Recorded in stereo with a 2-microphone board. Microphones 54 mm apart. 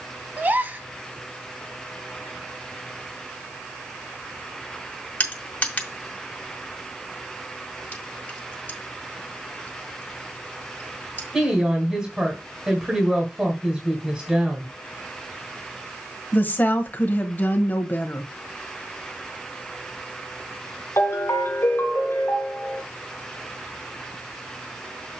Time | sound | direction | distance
0.4 | a gasp | 35° right (ahead or behind) | 0.8 m
5.2 | crushing | 25° left (ahead or behind) | 1.8 m
11.3 | a woman speaking | 20° right (ahead or behind) | 2 m
16.3 | a woman speaking | 35° left (ahead or behind) | 1.1 m
21.0 | a ringtone | 55° left (ahead or behind) | 1.6 m